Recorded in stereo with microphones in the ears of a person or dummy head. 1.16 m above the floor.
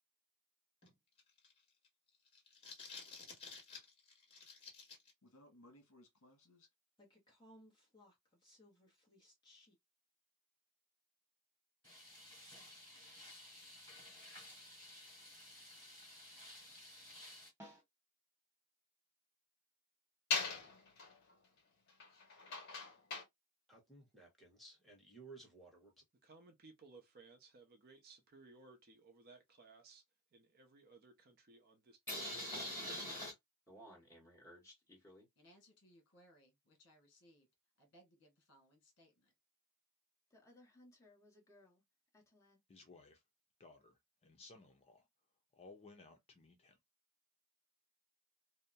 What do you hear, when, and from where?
0.8 s tape being pulled: 35° left (ahead or behind), 1.3 m
5.2 s a man speaking: 70° left (ahead or behind), 1.5 m
7.0 s a woman speaking: 25° left (ahead or behind), 1.0 m
11.8 s frying: 10° left (ahead or behind), 1.0 m
17.6 s a snare drum: 15° right (ahead or behind), 1.3 m
20.3 s a door slam: 60° left (ahead or behind), 1.3 m
23.7 s a man speaking: 5° left (ahead or behind), 1.2 m
26.1 s a man speaking: 40° right (ahead or behind), 0.7 m
32.1 s boiling: 10° left (ahead or behind), 0.9 m
33.7 s a man speaking: 20° left (ahead or behind), 1.3 m
35.4 s a woman speaking: 65° left (ahead or behind), 1.6 m
40.3 s a woman speaking: 20° left (ahead or behind), 1.1 m
42.7 s a man speaking: 30° left (ahead or behind), 0.6 m